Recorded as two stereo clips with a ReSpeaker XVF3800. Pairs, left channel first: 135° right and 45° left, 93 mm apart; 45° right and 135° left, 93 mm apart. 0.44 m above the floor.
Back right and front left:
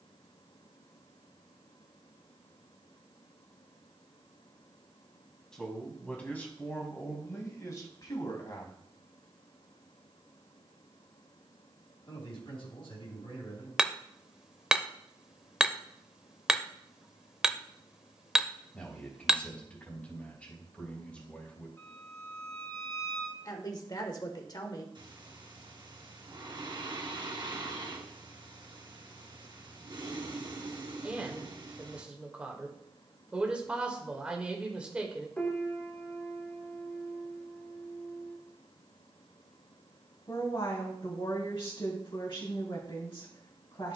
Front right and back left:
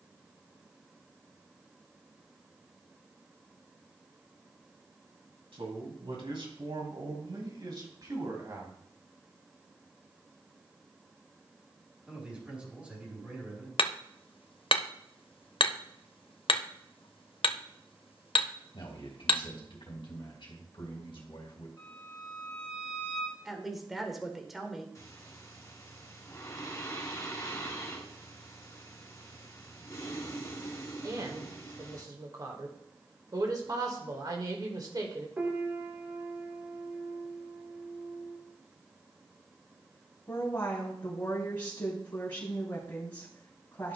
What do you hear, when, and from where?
5.5 s a man speaking: 140° left, 2.5 m; by 8.7 s 170° right, 2.5 m
12.1 s a man speaking: 150° right, 4 m
13.8 s hammering: 40° right, 0.5 m
18.7 s a man speaking: 65° right, 3 m
21.8 s a violin: 80° right, 2.0 m
23.4 s a woman speaking: 135° right, 1.4 m
24.9 s breathing: 10° left, 2 m
31.0 s a woman speaking: 120° left, 1.8 m
35.4 s a piano: 170° left, 1.4 m
40.3 s a woman speaking: 105° right, 3 m